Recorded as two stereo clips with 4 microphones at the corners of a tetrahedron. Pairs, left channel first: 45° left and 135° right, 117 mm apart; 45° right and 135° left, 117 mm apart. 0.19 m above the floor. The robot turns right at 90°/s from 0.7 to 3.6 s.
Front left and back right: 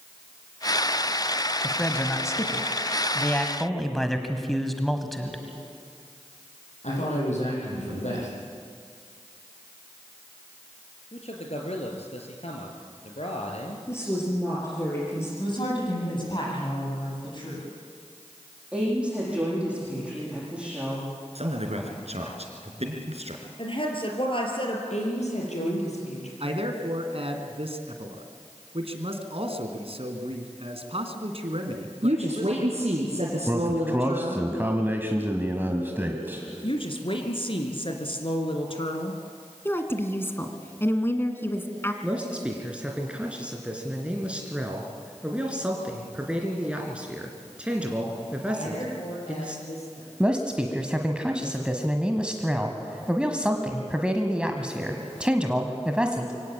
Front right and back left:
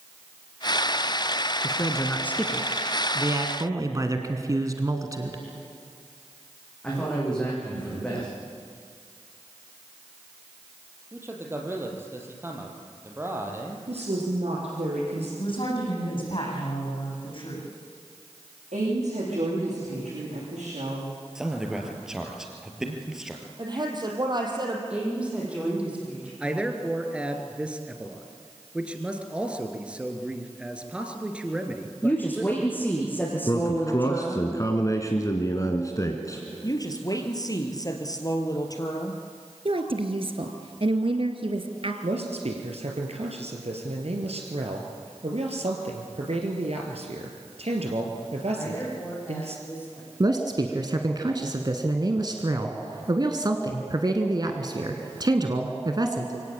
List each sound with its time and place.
1.6 s a man speaking: 45° right, 1.2 m; by 5.4 s 130° left, 1.2 m
6.8 s a man speaking: 40° left, 10 m
11.1 s a man speaking: 65° left, 3.5 m
13.9 s a woman speaking: 110° left, 4.5 m
15.4 s a woman speaking: straight ahead, 9.5 m
18.7 s a woman speaking: 145° left, 8.5 m
21.4 s a man speaking: 140° right, 3.5 m
23.6 s a woman speaking: 85° left, 4 m
24.9 s a woman speaking: 55° left, 7 m
26.4 s a man speaking: 145° right, 2.5 m
32.0 s a woman speaking: 120° right, 3 m
33.5 s a man speaking: 75° right, 1.6 m
36.6 s a woman speaking: 10° left, 2.5 m
39.6 s a woman speaking: 115° left, 1.9 m
42.0 s a man speaking: 145° left, 3 m
48.6 s a man speaking: 25° left, 6.5 m
50.2 s a man speaking: 150° left, 1.3 m